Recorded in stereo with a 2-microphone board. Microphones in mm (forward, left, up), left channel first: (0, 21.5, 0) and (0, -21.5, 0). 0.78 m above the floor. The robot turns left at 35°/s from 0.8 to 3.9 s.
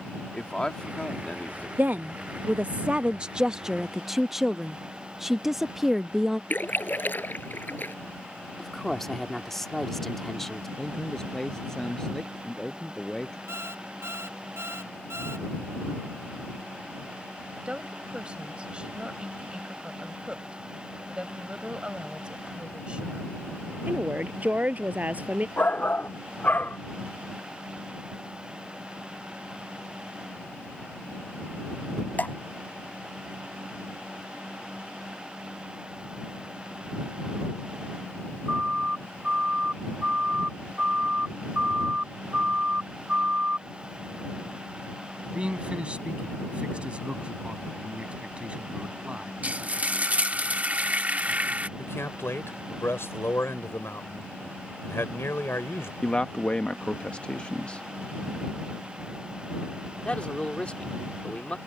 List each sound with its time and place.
0.3 s a man speaking: 155° left; by 1.7 s 125° left
1.8 s a woman speaking: 95° right; by 6.4 s 170° right
6.5 s a splash: 50° left (ahead or behind)
8.6 s a woman speaking: 10° left (ahead or behind)
10.8 s a man speaking: 15° left (ahead or behind)
13.5 s an alarm clock: 85° right
17.6 s a woman speaking: 25° right (ahead or behind)
23.9 s a woman speaking: 35° right (ahead or behind)
25.6 s a shout: 50° left (ahead or behind)
32.2 s dripping: 45° left (ahead or behind)
38.5 s a siren: 20° right (ahead or behind); by 43.6 s 30° right (ahead or behind)
45.3 s a man speaking: 25° right (ahead or behind)
49.4 s frying: 40° right (ahead or behind)
51.8 s a man speaking: 80° left
56.0 s a man speaking: 25° left (ahead or behind)
60.0 s a man speaking: 30° left (ahead or behind)